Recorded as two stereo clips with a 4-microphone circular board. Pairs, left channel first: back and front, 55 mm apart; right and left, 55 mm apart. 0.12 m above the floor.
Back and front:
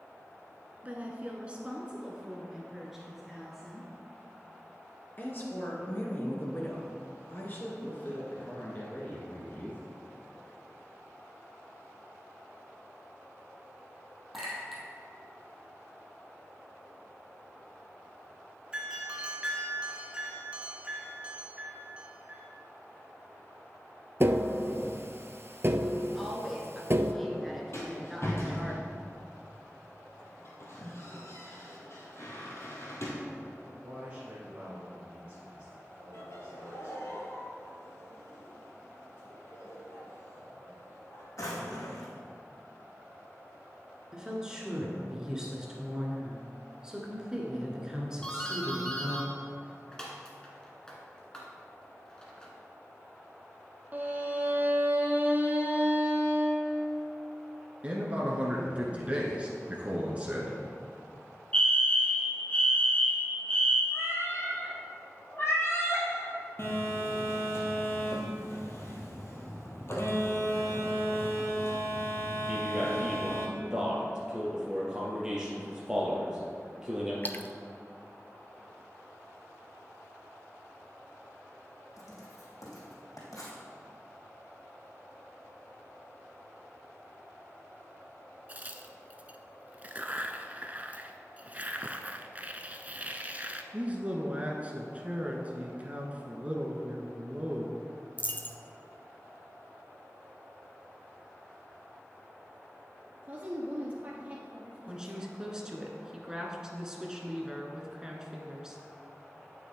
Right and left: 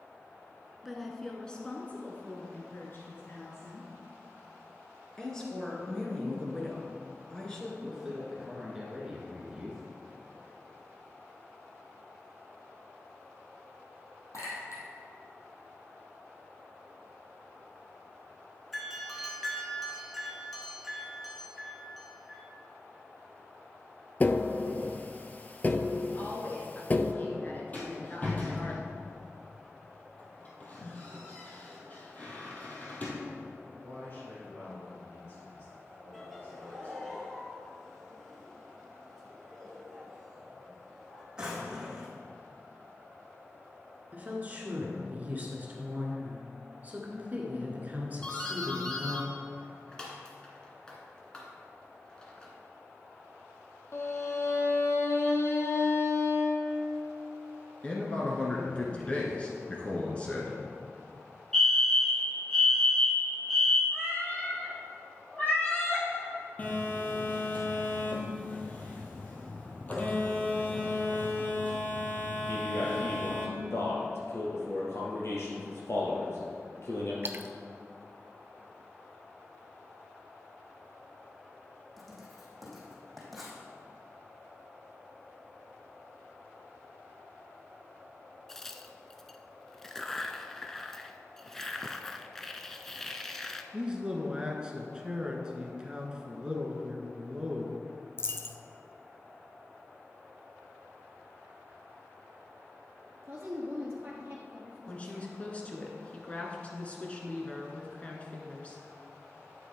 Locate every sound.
0.8 s a woman speaking: 5° left, 1.1 m; by 3.9 s 90° right, 1.8 m
5.2 s a woman speaking: 160° right, 1.9 m
7.8 s a man speaking: 165° left, 2.0 m
14.3 s a clink: 85° right, 2.5 m
18.7 s a doorbell: straight ahead, 1.5 m
24.2 s tapping: 35° right, 0.6 m
26.1 s a woman speaking: 90° right, 1.5 m
27.7 s a rattle: 145° right, 1.9 m
33.6 s a man speaking: 65° right, 2.5 m
36.1 s laughter: 175° right, 2.5 m
41.4 s a drawer: 165° left, 2.5 m
44.1 s a woman speaking: 65° left, 1.7 m
48.2 s a doorbell: 130° right, 1.6 m
53.9 s a violin: 60° right, 1.0 m
57.8 s a man speaking: 45° right, 1.2 m
61.5 s a fire alarm: 155° right, 2 m
63.9 s a cat meowing: 145° right, 2.5 m
66.6 s a phone buzzing: 150° right, 1.5 m
72.5 s a man speaking: 80° right, 3 m
77.2 s a splash: 130° left, 0.5 m
82.0 s writing: straight behind, 3 m
88.5 s a crack: 20° right, 0.5 m
93.7 s a man speaking: 35° left, 1.2 m
98.2 s a dropped coin: 130° right, 0.6 m
103.2 s a woman speaking: 35° left, 1.5 m
104.9 s a woman speaking: 65° right, 1.3 m